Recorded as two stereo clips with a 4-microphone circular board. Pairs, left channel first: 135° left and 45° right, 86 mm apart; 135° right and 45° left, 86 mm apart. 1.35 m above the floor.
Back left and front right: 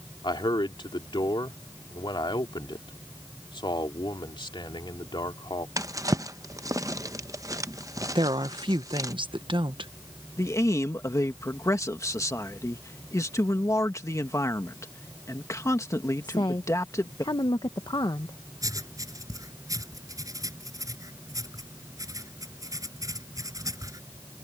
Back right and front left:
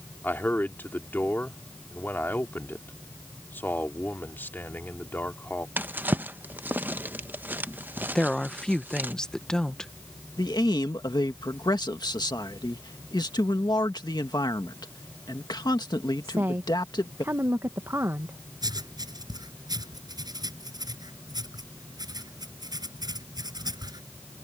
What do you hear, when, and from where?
0.2 s a man speaking: 160° left
5.8 s a drawer: 15° right
8.2 s a woman speaking: 55° right
10.4 s a man speaking: 170° right
16.2 s a woman speaking: 105° left
18.6 s writing: 5° left